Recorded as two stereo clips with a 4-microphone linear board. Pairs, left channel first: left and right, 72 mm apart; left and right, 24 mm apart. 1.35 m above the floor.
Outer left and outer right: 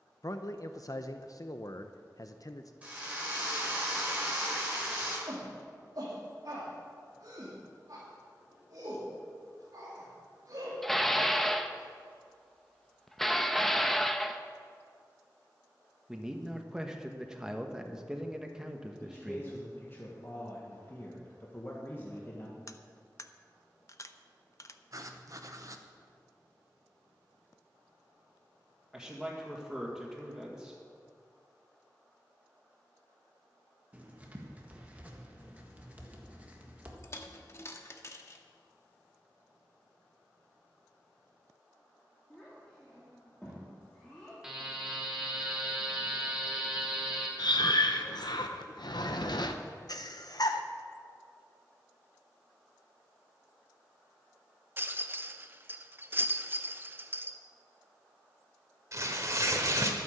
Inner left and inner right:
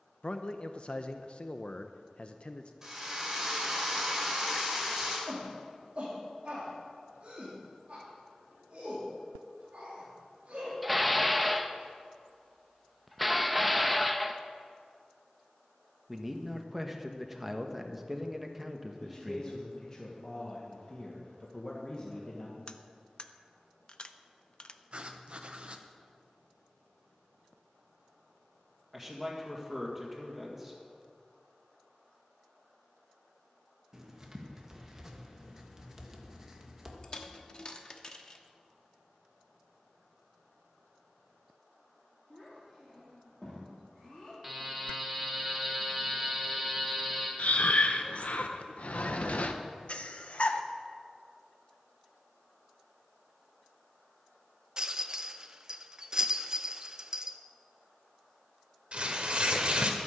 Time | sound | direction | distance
0.2 | a man speaking | 55° left (ahead or behind) | 0.6 m
2.8 | a drill | 15° right (ahead or behind) | 4.5 m
5.3 | a shout | 60° right (ahead or behind) | 3 m
10.8 | dishes clattering | 5° left (ahead or behind) | 0.6 m
16.1 | a man speaking | 10° right (ahead or behind) | 1.2 m
19.0 | a man speaking | 30° left (ahead or behind) | 1.7 m
22.7 | cutlery clinking | 45° left (ahead or behind) | 0.6 m
24.9 | writing | 50° right (ahead or behind) | 0.9 m
28.9 | a man speaking | 5° right (ahead or behind) | 1.9 m
33.9 | writing | 20° right (ahead or behind) | 1.5 m
37.0 | a dropped coin | 40° left (ahead or behind) | 1.1 m
42.3 | a child speaking | 10° left (ahead or behind) | 2.5 m
44.4 | a buzzer | 5° right (ahead or behind) | 2 m
47.4 | breathing | 80° left | 0.8 m
49.9 | breathing | 65° left (ahead or behind) | 0.8 m
54.8 | a rattle | 30° right (ahead or behind) | 0.6 m
58.9 | tearing paper | 50° right (ahead or behind) | 1.5 m